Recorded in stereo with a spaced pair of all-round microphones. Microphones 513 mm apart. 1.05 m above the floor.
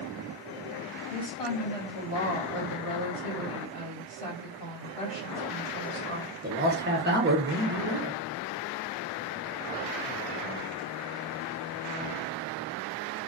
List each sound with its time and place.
1.1 s a woman speaking: 70° left (ahead or behind), 1.8 m
6.4 s a man speaking: 20° right (ahead or behind), 1.0 m